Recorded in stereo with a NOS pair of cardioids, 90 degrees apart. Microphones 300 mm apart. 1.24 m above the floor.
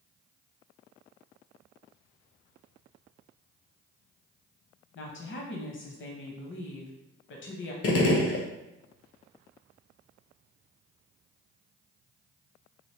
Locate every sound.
5.0 s a woman speaking: 40° left, 0.7 m
7.8 s a gunshot: 50° left, 0.7 m